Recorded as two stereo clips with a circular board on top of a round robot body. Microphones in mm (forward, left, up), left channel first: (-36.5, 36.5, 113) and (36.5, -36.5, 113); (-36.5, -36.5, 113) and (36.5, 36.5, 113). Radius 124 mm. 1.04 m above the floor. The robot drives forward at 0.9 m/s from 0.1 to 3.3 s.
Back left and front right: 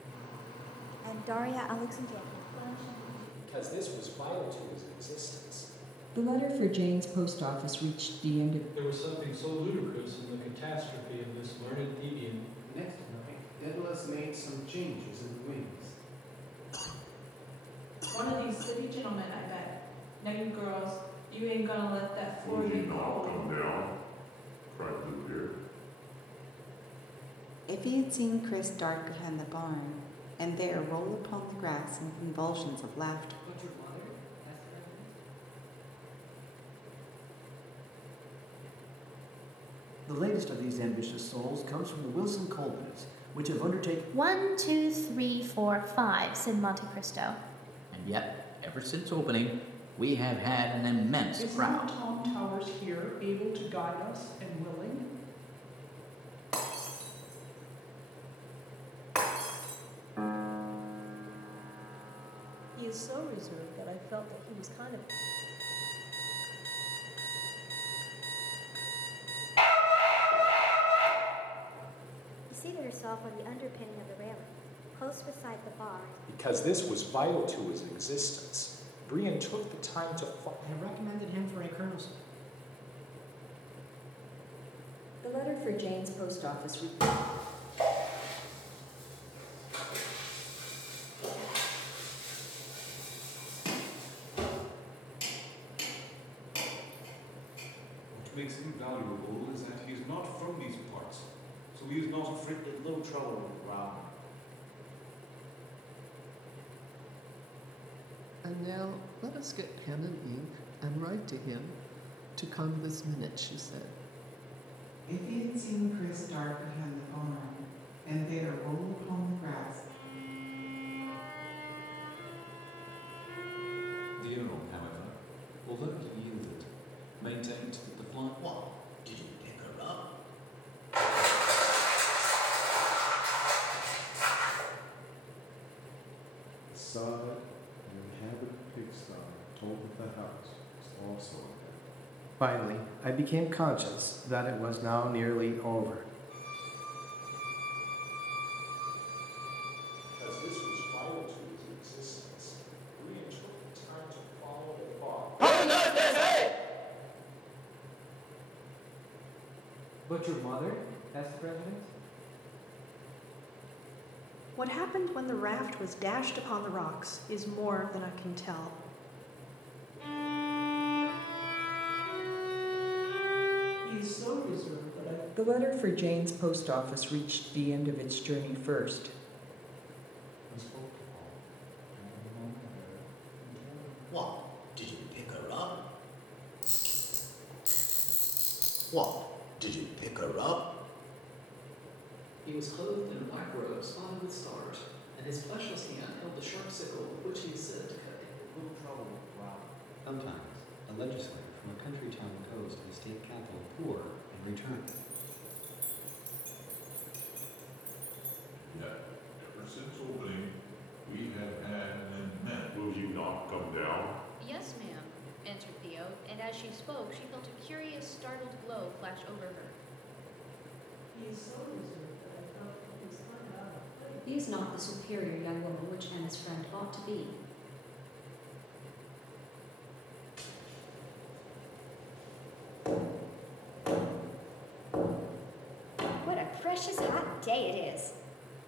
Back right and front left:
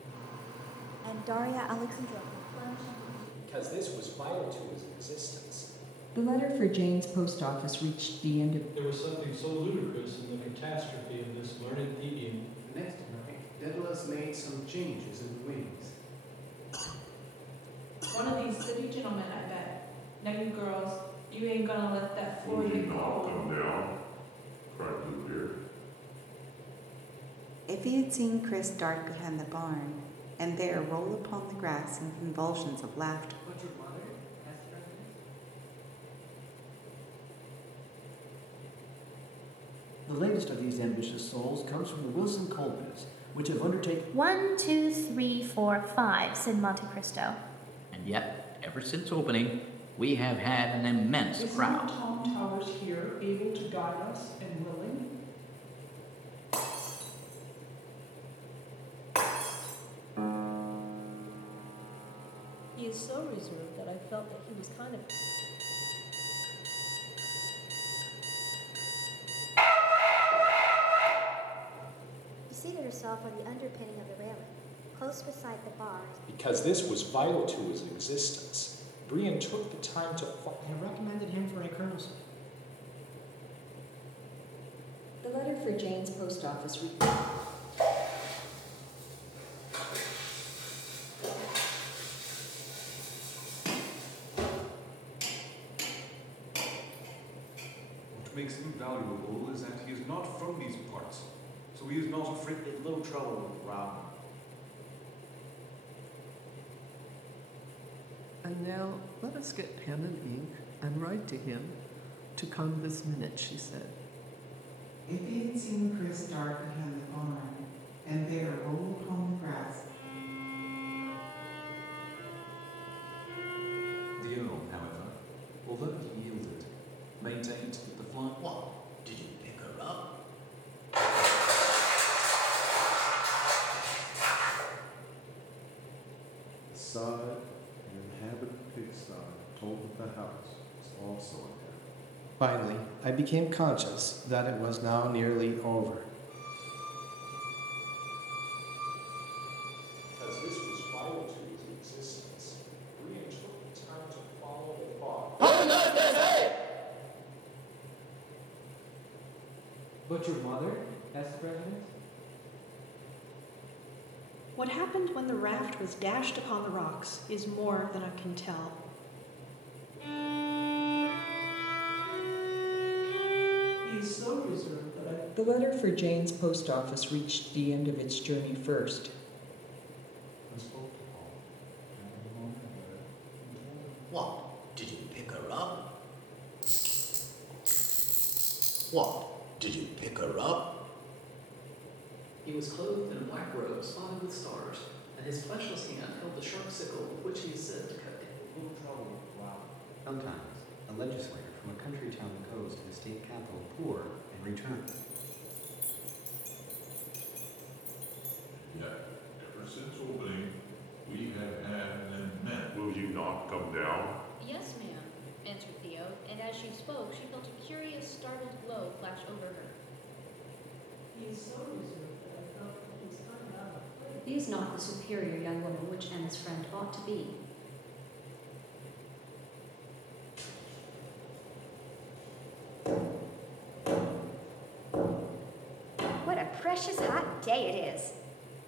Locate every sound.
1.0 s a woman speaking: 10° left, 0.7 m; by 3.3 s 175° left, 1.5 m
3.4 s a man speaking: 125° left, 1.2 m
6.2 s a woman speaking: 85° right, 0.6 m
8.8 s a man speaking: 160° right, 2.5 m
12.7 s a man speaking: 140° left, 3 m
16.7 s a cough: straight behind, 0.6 m
18.1 s a woman speaking: 170° right, 2.5 m
22.4 s a man speaking: 170° right, 1.5 m
27.7 s a woman speaking: 100° left, 0.7 m
33.4 s a man speaking: 160° left, 2.0 m
40.1 s a man speaking: 105° right, 0.7 m
44.1 s a woman speaking: 5° right, 0.5 m
47.9 s a man speaking: 65° right, 0.7 m
51.4 s a woman speaking: 140° right, 1.4 m
56.5 s breaking glass: 145° right, 1.0 m
60.2 s a piano: 35° left, 0.7 m
62.8 s a woman speaking: 100° right, 0.6 m
65.1 s an alarm clock: 65° left, 0.5 m
69.6 s a scream: 155° left, 3 m
72.5 s a woman speaking: 80° left, 0.7 m
76.3 s a man speaking: 160° right, 0.7 m
80.6 s a man speaking: 105° right, 1.3 m
85.2 s a woman speaking: 160° right, 1.2 m
87.0 s dishes clattering: straight behind, 1.9 m
93.7 s chopping: straight behind, 2.5 m
98.1 s a man speaking: 140° left, 1.6 m
102.6 s a man speaking: 140° left, 1.5 m
108.4 s a woman speaking: 10° right, 0.5 m
115.1 s a woman speaking: 170° left, 3.5 m
119.9 s a violin: 165° right, 3 m
124.2 s a man speaking: 105° left, 1.1 m
128.4 s a man speaking: 145° left, 1.7 m
130.9 s crushing: 160° right, 2.5 m
136.7 s a man speaking: 160° left, 0.5 m
142.4 s a man speaking: 30° left, 0.5 m
146.3 s a violin: 140° left, 1.6 m
150.0 s a man speaking: 170° left, 3 m
155.4 s a shout: 50° left, 0.5 m
160.1 s a man speaking: 155° right, 0.7 m
164.6 s a woman speaking: 160° right, 0.5 m
170.0 s a violin: 145° right, 1.8 m
173.8 s a woman speaking: 175° left, 3 m
175.4 s a woman speaking: 115° right, 0.6 m
180.5 s a man speaking: 155° right, 2 m
184.1 s a man speaking: 125° left, 1.3 m
186.6 s a camera shutter: 130° left, 1.2 m
188.9 s a man speaking: 85° left, 0.7 m
192.4 s a man speaking: 165° left, 3 m
198.3 s a man speaking: 120° right, 1.1 m
200.1 s a man speaking: 115° left, 1.3 m
204.9 s keys jangling: 115° right, 2 m
208.5 s a man speaking: 170° right, 3 m
212.7 s a man speaking: 125° left, 1.2 m
214.4 s a woman speaking: 130° right, 1.0 m
221.1 s a woman speaking: 170° right, 2 m
224.3 s a woman speaking: 145° left, 1.2 m
230.4 s tapping: 145° right, 2 m
236.3 s a woman speaking: 145° left, 0.6 m